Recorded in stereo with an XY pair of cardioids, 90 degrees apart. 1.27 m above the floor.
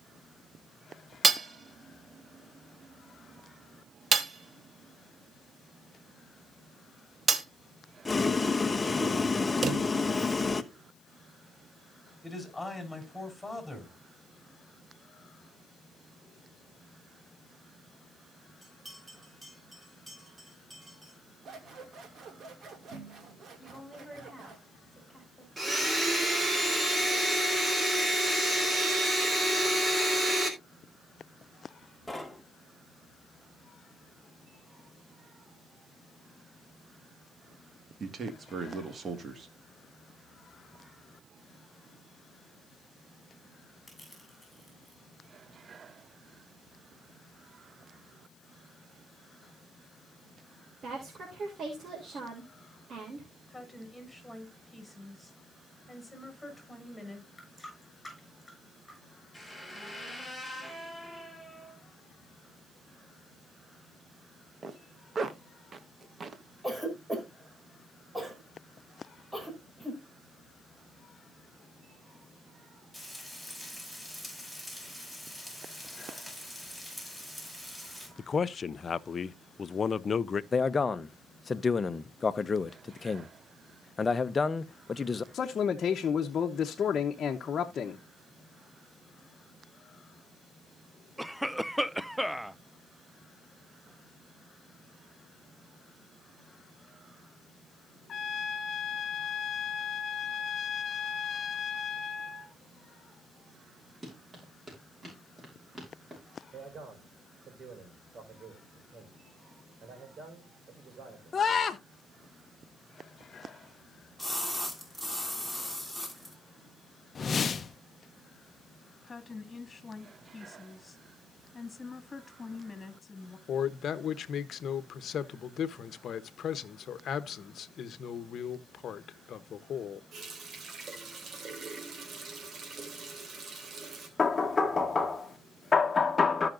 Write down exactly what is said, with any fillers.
It is I and my poor father. He takes very little soldiers. Babs scrubbed her face till it shone, and cut in inch-length pieces, and simmer for twenty minutes. The question, happily, was one of no great... They are gone, said Duinan, Gawker Druid, to the king. And I have done what you desire. Such limitation was both distorting and corrupting. Ah! Cut in inch-length pieces and simmer for twenty minutes in water. Or that which makes no perceptible difference by its presence or absence is no real part of the whole.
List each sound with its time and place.
1.2 s hammering: 40° right, 1.3 m
8.1 s boiling: 25° left, 0.9 m
9.6 s a drawer: 50° right, 1.1 m
12.2 s a man speaking: 10° left, 4.5 m
18.6 s a bell: 20° right, 6 m
21.4 s scissors: 60° right, 2.5 m
23.6 s a woman speaking: 25° right, 7.5 m
25.6 s a blender: 25° right, 3.5 m
32.1 s knocking: 10° left, 1.9 m
38.0 s a man speaking: 50° right, 1.8 m
43.9 s crushing: 10° left, 7 m
50.8 s a woman speaking: 55° right, 3 m
53.5 s a woman speaking: 5° left, 5.5 m
57.4 s a running tap: 10° left, 7.5 m
59.3 s a squeak: straight ahead, 5.5 m
64.6 s a zipper: 45° right, 1.2 m
66.6 s a cough: 20° right, 5 m
72.9 s frying: 10° right, 6.5 m
78.2 s a man speaking: 45° left, 0.6 m
80.5 s a man speaking: 35° left, 0.9 m
85.3 s a man speaking: 55° left, 1.0 m
91.2 s a cough: 5° right, 0.6 m
98.1 s a trumpet: 55° left, 1.3 m
104.0 s running footsteps: 30° right, 6 m
106.5 s a man speaking: 60° right, 4.5 m
111.3 s a scream: 40° left, 0.6 m
114.2 s a splash: 5° right, 3 m
117.2 s a whoosh: 45° left, 0.8 m
119.0 s a woman speaking: 30° left, 2.5 m
123.5 s a man speaking: 65° left, 1.0 m
130.1 s a running tap: 60° right, 3 m
134.2 s knocking: 30° left, 1.3 m